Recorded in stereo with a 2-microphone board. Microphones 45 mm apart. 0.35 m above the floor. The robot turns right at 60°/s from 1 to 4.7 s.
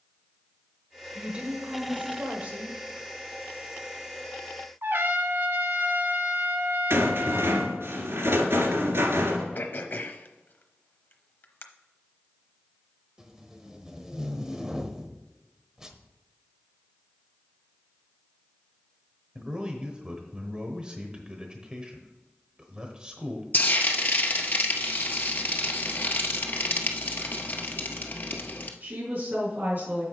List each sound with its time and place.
1.1 s a woman speaking: 145° right, 1.3 m; by 2.8 s 50° right, 1.3 m
4.8 s a trumpet: 70° right (ahead or behind), 1.2 m
6.9 s a rattle: 80° right, 1.9 m
9.6 s throat clearing: 50° left (ahead or behind), 0.9 m
13.2 s tape being pulled: 15° right (ahead or behind), 1.0 m
19.4 s a man speaking: 25° right (ahead or behind), 1.0 m
23.5 s frying: 50° left (ahead or behind), 1.3 m
28.8 s a woman speaking: 60° right (ahead or behind), 4 m